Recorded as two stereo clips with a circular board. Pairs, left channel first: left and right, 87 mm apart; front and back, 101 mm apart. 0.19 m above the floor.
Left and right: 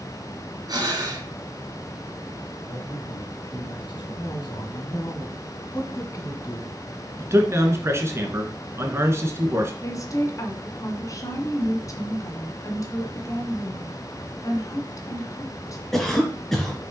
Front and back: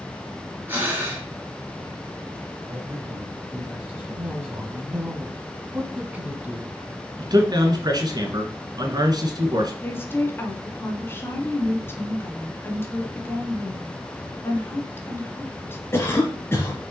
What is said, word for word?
He took down his precious hamper, unharnessed his two horses. They stayed out upon the shiny new tin color until it began moving, then hooked and hooked.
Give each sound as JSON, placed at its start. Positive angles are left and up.
{"t": 0.7, "sound": "breathing", "azimuth_deg": -110, "distance_m": 2.5}
{"t": 2.7, "sound": "a man speaking", "azimuth_deg": 110, "distance_m": 3.5}
{"t": 4.2, "sound": "a woman speaking", "azimuth_deg": 115, "distance_m": 1.5}
{"t": 7.2, "sound": "a man speaking", "azimuth_deg": -140, "distance_m": 1.8}
{"t": 9.8, "sound": "a woman speaking", "azimuth_deg": 60, "distance_m": 1.5}
{"t": 15.9, "sound": "a cough", "azimuth_deg": 10, "distance_m": 1.1}